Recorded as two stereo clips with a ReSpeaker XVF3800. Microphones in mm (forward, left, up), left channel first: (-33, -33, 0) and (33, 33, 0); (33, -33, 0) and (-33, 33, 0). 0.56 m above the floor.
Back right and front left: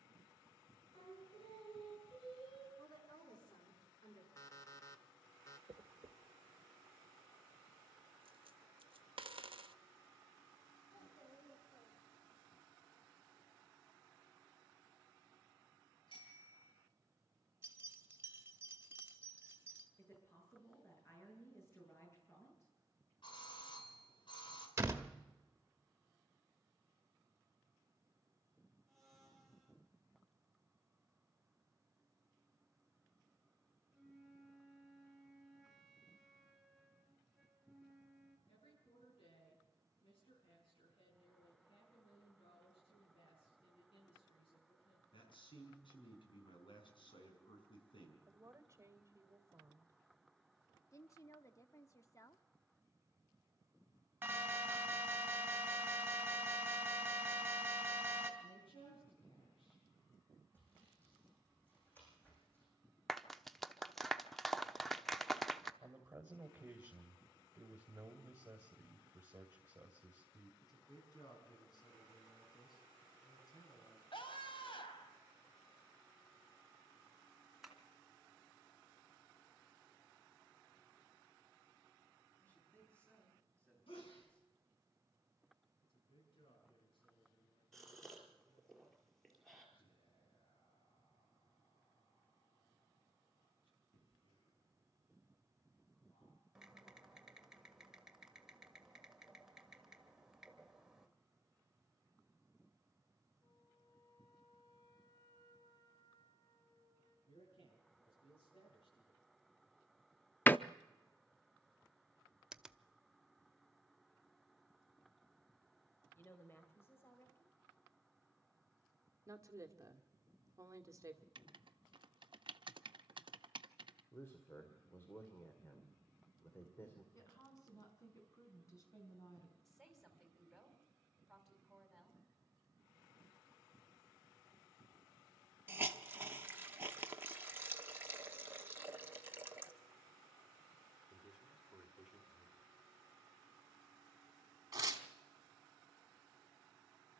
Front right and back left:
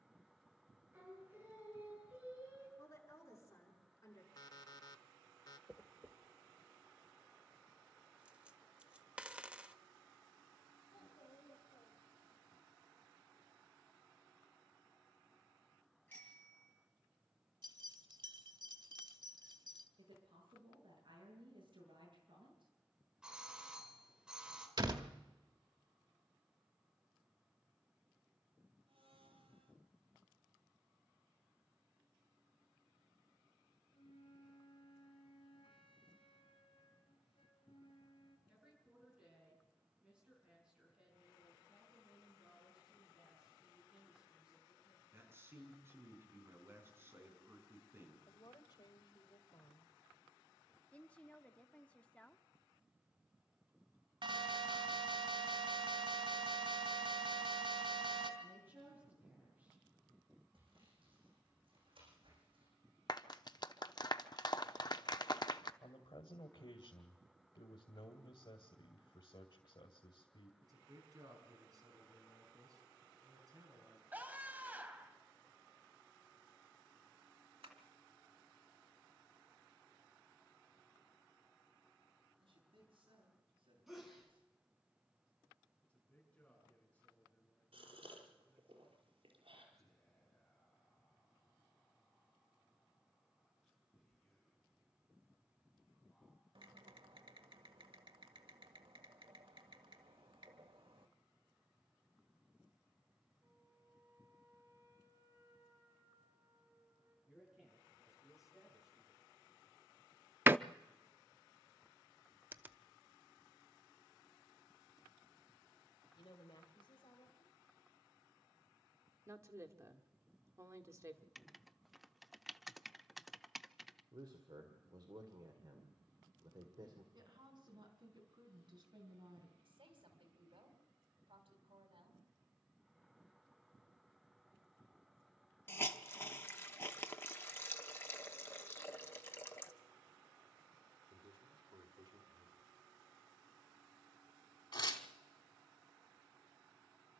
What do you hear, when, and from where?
0.9 s singing: 155° right, 8.5 m
2.8 s a woman speaking: 105° right, 7 m
4.4 s an alarm clock: 85° right, 1.1 m
5.7 s a dropped coin: 60° left, 0.8 m
10.9 s a child speaking: 80° right, 3 m
16.1 s a bicycle bell: 115° right, 8 m
17.6 s keys jangling: 110° left, 2 m
20.0 s a woman speaking: 160° left, 7.5 m
23.2 s a doorbell: 145° right, 3.5 m
24.8 s a door slam: 105° left, 1.4 m
28.9 s a blender: 135° left, 5 m
33.9 s a flute: 40° right, 3.5 m
38.5 s a woman speaking: 145° right, 6.5 m
45.1 s a man speaking: 165° right, 5.5 m
48.3 s a woman speaking: 15° right, 2 m
50.9 s a woman speaking: 115° right, 1.0 m
54.2 s an alarm: 110° left, 3 m
58.4 s a woman speaking: 160° right, 9.5 m
60.5 s sawing: 155° left, 10 m
63.1 s a clap: 50° right, 0.8 m
65.8 s a man speaking: 15° right, 2.5 m
70.6 s a man speaking: straight behind, 6 m
74.1 s a scream: 155° right, 3 m
77.6 s tapping: 130° left, 2.5 m
82.4 s a man speaking: 150° left, 8 m
83.9 s a sneeze: 135° right, 5 m
85.8 s a man speaking: 120° right, 8 m
87.7 s a gasp: 135° left, 4.5 m
89.8 s whispering: 130° right, 7 m
96.5 s typing on a keyboard: 125° left, 1.8 m
103.4 s a flute: 175° right, 3.5 m
107.3 s a man speaking: 140° right, 9.5 m
110.5 s a door slam: 175° left, 0.5 m
112.5 s a finger snap: 115° left, 0.7 m
116.2 s a woman speaking: 75° right, 2.5 m
119.3 s a woman speaking: 90° left, 1.5 m
121.3 s writing: 45° left, 0.6 m
124.1 s a man speaking: 165° left, 2 m
127.1 s a woman speaking: 170° left, 5 m
129.7 s a woman speaking: 135° left, 4.5 m
135.7 s a hiss: straight ahead, 1.0 m
141.1 s a man speaking: 125° left, 2 m
144.7 s tearing paper: 10° right, 1.5 m